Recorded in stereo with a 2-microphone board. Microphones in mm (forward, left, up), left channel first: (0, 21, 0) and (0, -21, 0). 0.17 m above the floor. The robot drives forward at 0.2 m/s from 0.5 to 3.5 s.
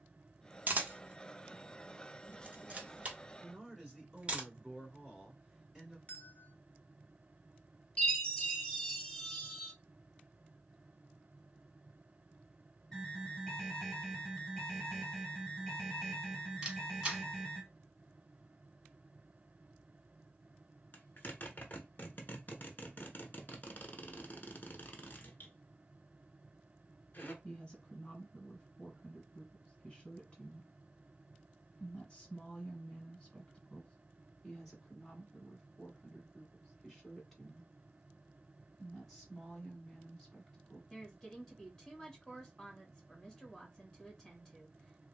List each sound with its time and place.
0.7 s a camera shutter: 50° right (ahead or behind), 0.6 m; by 4.4 s 30° right (ahead or behind), 0.9 m
3.4 s a man speaking: centre (ahead or behind), 1.7 m
6.1 s a bell: 40° left (ahead or behind), 0.5 m
8.0 s a chime: 20° left (ahead or behind), 1.8 m
12.9 s an alarm: 20° left (ahead or behind), 1.1 m
16.6 s a camera shutter: 20° right (ahead or behind), 0.9 m
20.9 s a zipper: 50° left (ahead or behind), 0.7 m
27.4 s a woman speaking: 20° left (ahead or behind), 1.3 m
34.4 s a woman speaking: 5° left (ahead or behind), 1.4 m
40.9 s a woman speaking: 20° left (ahead or behind), 1.2 m